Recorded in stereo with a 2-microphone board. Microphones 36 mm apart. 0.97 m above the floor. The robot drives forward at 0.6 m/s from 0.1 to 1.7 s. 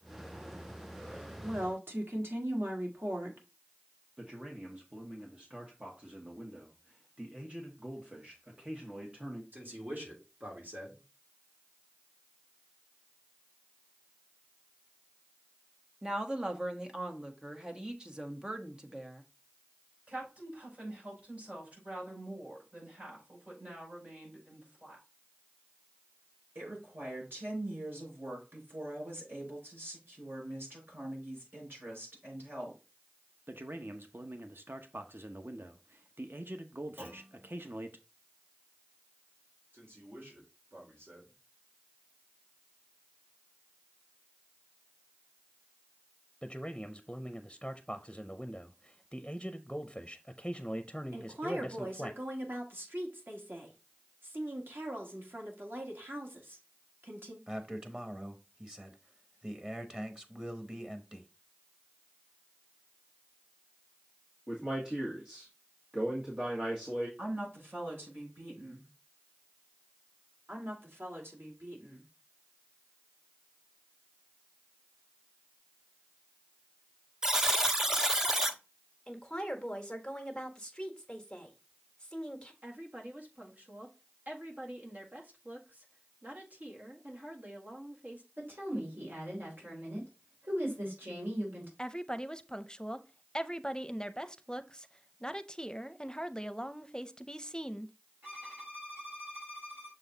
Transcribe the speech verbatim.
Well, to continue my report, The geraniums blooming in the starch boxes in the window, the aged goldfish occasionally turning. Since you wish it, Bobby said. Now the lover and the onlooker had each his own burden to bear. Captain Puffin helped himself to rather more than half of what now remained in the flat. It required ten years of work before I was able to secure Mister Carnegie's interest and help. The geraniums blooming in the starch boxes in the window, the aged goldfish occasionally. T- Since you wish it, Bobby said. The geraniums blooming in the starch boxes in the window, the aged goldfish occasionally turning and his iridescent flame. Choir boys are going about the streets, they say, singing carols in front of the lighted houses. Continue. After tomorrow, he said, the air tanks will be empty. With my tears, go into thine isolate. I'm not the fellow to be beaten. I'm not the fellow to be beaten. And choir boys are going about the streets, they say, singing. Ca- Everybody was punctual, everybody in their best looks, not a tear, and hardly a long-faced... But tell me, he added after a minute, who is this Jamie you've been... T- everybody was punctual, everybody in their best looks, not a tear, and hardly a long face to be seen.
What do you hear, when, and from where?
1.4 s a woman speaking: 85° right, 1.8 m
4.2 s a man speaking: 30° right (ahead or behind), 1.3 m
9.5 s a man speaking: 55° right (ahead or behind), 3 m
16.0 s a woman speaking: 20° right (ahead or behind), 1.1 m
20.1 s a woman speaking: 45° right (ahead or behind), 5 m
26.6 s a woman speaking: 75° right (ahead or behind), 5 m
33.5 s a man speaking: 75° right (ahead or behind), 0.7 m
37.0 s a clunk: 75° right (ahead or behind), 1.8 m
39.7 s a man speaking: 80° right, 3 m
46.4 s a man speaking: 20° left (ahead or behind), 0.5 m
51.1 s a woman speaking: 70° right (ahead or behind), 1.9 m
57.5 s a man speaking: 25° right (ahead or behind), 0.9 m
64.5 s a man speaking: 25° right (ahead or behind), 1.6 m
67.2 s a woman speaking: 75° right (ahead or behind), 5.5 m
70.5 s a woman speaking: 80° right, 2.5 m
77.2 s a buzzer: 15° right (ahead or behind), 0.7 m
79.1 s a woman speaking: 20° left (ahead or behind), 1.4 m
82.6 s a woman speaking: 50° right (ahead or behind), 1.7 m
88.4 s a woman speaking: 70° right (ahead or behind), 3 m
91.8 s a woman speaking: 20° left (ahead or behind), 0.5 m
98.2 s a violin: 65° right (ahead or behind), 5.5 m